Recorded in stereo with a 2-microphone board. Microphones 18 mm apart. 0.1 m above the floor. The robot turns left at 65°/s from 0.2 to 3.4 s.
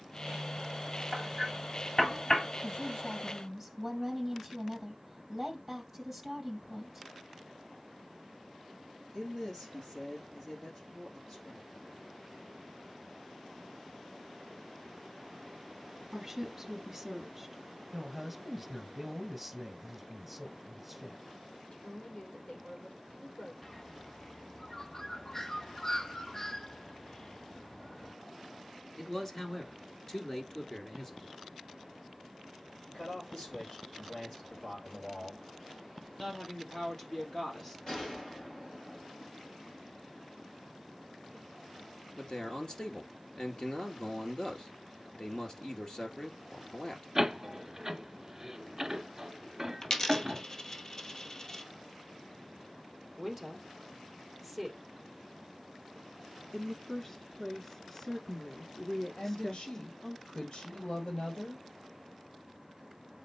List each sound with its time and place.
1.1 s hammering: 35° right (ahead or behind), 1.6 m; by 2.5 s 25° left (ahead or behind), 1.6 m
2.6 s a woman speaking: 120° right, 3.5 m; by 7.1 s 170° right, 3.5 m
9.1 s a woman speaking: 25° left (ahead or behind), 3.5 m
16.1 s a woman speaking: 20° right (ahead or behind), 1.8 m
17.9 s a woman speaking: 5° right (ahead or behind), 1.3 m
21.7 s a woman speaking: 50° left (ahead or behind), 3.5 m
23.6 s a bird: 20° left (ahead or behind), 0.5 m
29.0 s a man speaking: 25° left (ahead or behind), 1.4 m
32.9 s a man speaking: 25° left (ahead or behind), 4.5 m
36.2 s a woman speaking: 20° left (ahead or behind), 2.5 m
37.9 s a gunshot: 25° left (ahead or behind), 3 m
42.2 s a man speaking: 35° left (ahead or behind), 1.7 m
47.1 s a door slam: 20° right (ahead or behind), 1.1 m
49.8 s a dropped coin: 25° left (ahead or behind), 0.9 m
53.2 s a woman speaking: centre (ahead or behind), 2.5 m
56.5 s a woman speaking: 15° left (ahead or behind), 1.1 m
59.2 s a woman speaking: 50° left (ahead or behind), 3 m